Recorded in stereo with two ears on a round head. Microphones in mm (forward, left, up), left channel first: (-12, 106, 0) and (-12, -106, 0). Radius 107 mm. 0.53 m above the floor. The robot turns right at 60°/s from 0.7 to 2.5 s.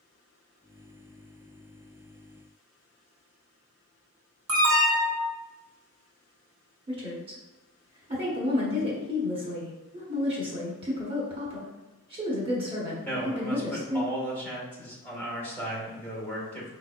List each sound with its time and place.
4.5 s an alarm: 20° right (ahead or behind), 1.2 m
6.9 s a woman speaking: 25° right (ahead or behind), 1.1 m
13.0 s a man speaking: 5° left (ahead or behind), 1.2 m